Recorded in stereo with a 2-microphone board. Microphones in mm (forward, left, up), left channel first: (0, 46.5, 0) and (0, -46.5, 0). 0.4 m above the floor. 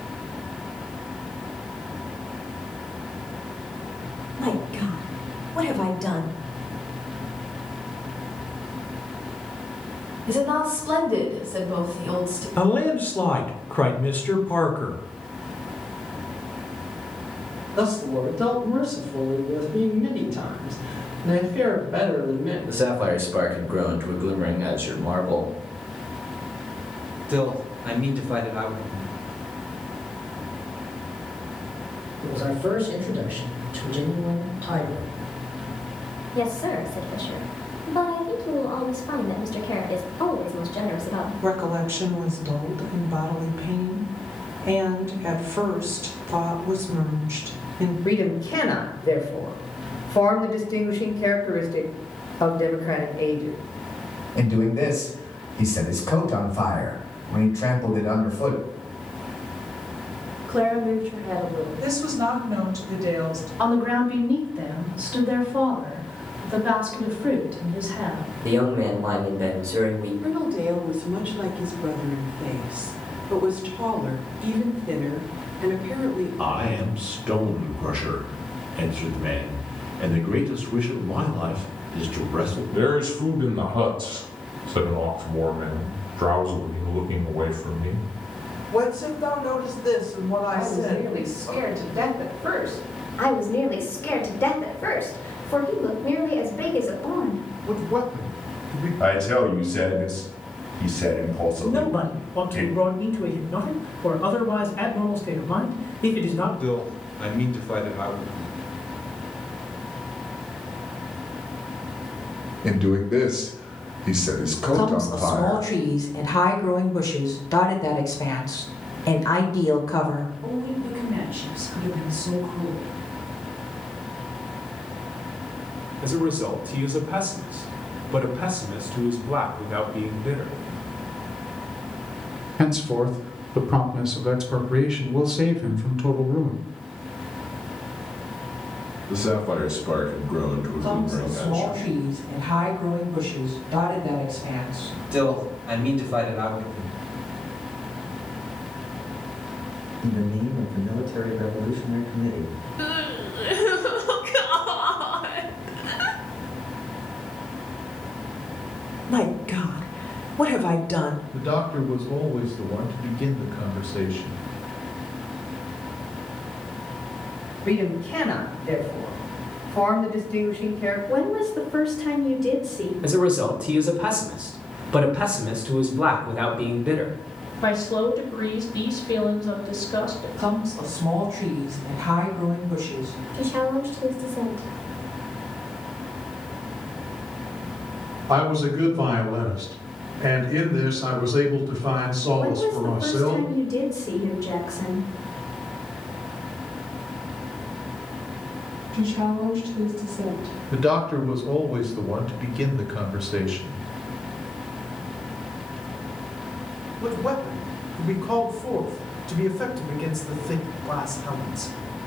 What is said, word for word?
My God, what have I done? Is it not splendid? Said both the old students. A landslide, cried Mister Parker. Thus the Lord dealt mercifully with me many times, and I fared better than men. The sapphire spark had grown to a glimmering azure marble. Still, I mean to fight it out. It was our first introduction to a genuine tiger. Yes, sir, said Fisher. But I think you will always find that Mister Carrot is always most generous about it. Recollection was dulled in bodily pain, and at first thought was merged in freedom cannot, therefore, form the distinguishing characteristic of democratic ages. In doing this, he set his coat on fire when he trampled it underfoot. Clara moved her head a little. This was not known to the Dales. On the ground beneath them stood their father, with a basket of fruit in his hand. The young man lying in bed was very weak. Colonel Dale was much like his brother in face, but was taller, even thinner, and apparently... I am Stone Crusher, answered the man, and the greatest wish of my life is to wrestle. There is food in the huts, said an off-moor man, drowsily looking away from me. Whence have thou noticed this and what I, I said? I was nearly scared to death at first. I was nearly scared to death at first, for he looked nearly as big as a barn. What weapon? I tell you, Sadness, he said impulsively. Nobody ought to be brought into a hypnotic or otherwise abnormal state of mind if it is not... Still, I mean to fight it out. In doing this, he set his coat on fire. Clumps of small trees and high-growing bushes dotted that expanse, an ideal cover. Only the Comanches could have been so cruel. As a result, he is a pessimist, but a pessimist who is black without being bitter. Henceforth, the promptness of expropriation will save him from total ruin. The sapphire spark had grown to a clumps of small trees and high-growing bushes dotted that expanse. Still, I mean to fight it out with him. In the name of the Military Revolutionary Committee. Oh, God! My God, what have I done? The doctor was always the one to begin the conversation. Freedom cannot, therefore, form the distinguishing character. When was the first time you did see? As a result, he is a pessimist, but a pessimist who is black without being bitter. By slow degrees, these feelings of disgust clumps of small trees and high-growing bushes to challenge his dissent. I was a good violinist, and in this I was able to find solace for myself. When was the first time you did see him, Jackson? To challenge his dissent. The doctor was always the one to begin the conversation. What weapon could be called forth to be effective against the thick glass helmets?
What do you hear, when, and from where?
4.4 s a woman speaking: 20° left (ahead or behind), 1.2 m; by 6.4 s centre (ahead or behind), 1.8 m
10.3 s a woman speaking: 30° right (ahead or behind), 2.5 m
12.6 s a man speaking: 20° left (ahead or behind), 0.8 m
17.8 s a man speaking: 25° right (ahead or behind), 2.0 m
22.7 s a man speaking: 25° right (ahead or behind), 1.2 m
27.3 s a man speaking: 15° right (ahead or behind), 1.0 m
32.2 s a man speaking: 20° right (ahead or behind), 1.5 m
36.4 s a woman speaking: 45° left (ahead or behind), 1.3 m
41.4 s a woman speaking: 30° right (ahead or behind), 1.3 m
48.0 s a man speaking: 40° left (ahead or behind), 1.1 m
54.4 s a man speaking: 35° left (ahead or behind), 2.0 m
60.5 s a woman speaking: 15° right (ahead or behind), 0.8 m
61.8 s a woman speaking: 40° right (ahead or behind), 1.5 m
63.6 s a woman speaking: 15° right (ahead or behind), 1.8 m
68.4 s a man speaking: 35° right (ahead or behind), 1.5 m
70.2 s a woman speaking: 15° right (ahead or behind), 1.1 m
76.4 s a man speaking: 15° right (ahead or behind), 1.4 m
82.7 s a man speaking: 60° right (ahead or behind), 1.5 m
88.7 s a woman speaking: 40° left (ahead or behind), 1.5 m
90.5 s a woman speaking: 40° right (ahead or behind), 1.9 m
93.2 s a woman speaking: 25° left (ahead or behind), 1.5 m
97.7 s a man speaking: 15° right (ahead or behind), 0.8 m
99.0 s a man speaking: 10° left (ahead or behind), 2.5 m
101.6 s a man speaking: 25° left (ahead or behind), 1.3 m
106.6 s a man speaking: 15° left (ahead or behind), 0.8 m
112.6 s a man speaking: 10° right (ahead or behind), 1.3 m
114.7 s a woman speaking: 40° left (ahead or behind), 1.0 m
120.4 s a woman speaking: 25° right (ahead or behind), 2 m
126.0 s a man speaking: 15° right (ahead or behind), 0.9 m
132.6 s a man speaking: 5° right (ahead or behind), 1.0 m
139.1 s a man speaking: 10° right (ahead or behind), 1.6 m
140.8 s a woman speaking: 65° right (ahead or behind), 2.5 m
145.1 s a man speaking: 15° right (ahead or behind), 2 m
150.0 s a man speaking: 60° right (ahead or behind), 2.5 m
152.8 s crying: 20° left (ahead or behind), 0.7 m
159.1 s a woman speaking: 20° left (ahead or behind), 0.8 m
161.3 s a man speaking: 20° left (ahead or behind), 1.0 m
167.7 s a man speaking: 15° left (ahead or behind), 2.5 m
171.1 s a woman speaking: centre (ahead or behind), 1.0 m
173.0 s a man speaking: 15° right (ahead or behind), 1.1 m
177.6 s a woman speaking: 45° left (ahead or behind), 1.2 m
180.4 s a woman speaking: 35° right (ahead or behind), 2 m
183.3 s a woman speaking: 25° right (ahead or behind), 1.2 m
188.3 s a man speaking: 45° right (ahead or behind), 2 m
192.4 s a woman speaking: 35° left (ahead or behind), 1.5 m
198.9 s a woman speaking: 70° right (ahead or behind), 3 m
200.7 s a man speaking: 5° right (ahead or behind), 1.0 m
207.0 s a man speaking: 5° left (ahead or behind), 1.3 m